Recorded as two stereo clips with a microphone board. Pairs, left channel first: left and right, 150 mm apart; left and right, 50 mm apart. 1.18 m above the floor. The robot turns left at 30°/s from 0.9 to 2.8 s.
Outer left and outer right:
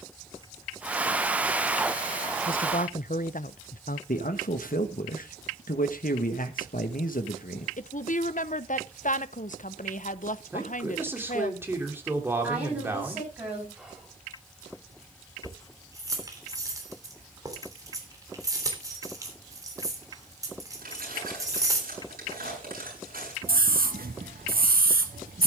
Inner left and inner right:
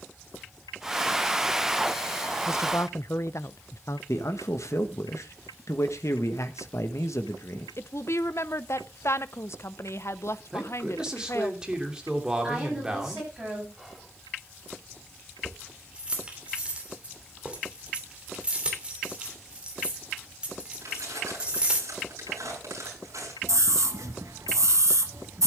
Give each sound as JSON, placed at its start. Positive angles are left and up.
{"t": 2.5, "sound": "a man speaking", "side_deg": 70, "distance_m": 0.5}
{"t": 4.1, "sound": "a man speaking", "side_deg": 70, "distance_m": 1.2}
{"t": 7.8, "sound": "a woman speaking", "side_deg": 60, "distance_m": 0.6}
{"t": 10.5, "sound": "a man speaking", "side_deg": -15, "distance_m": 3.0}
{"t": 12.4, "sound": "a woman speaking", "side_deg": -15, "distance_m": 9.5}
{"t": 13.8, "sound": "whispering", "side_deg": -5, "distance_m": 4.0}
{"t": 15.4, "sound": "keys jangling", "side_deg": -20, "distance_m": 3.0}
{"t": 20.8, "sound": "keys jangling", "side_deg": -70, "distance_m": 8.5}
{"t": 23.4, "sound": "a scream", "side_deg": -80, "distance_m": 1.5}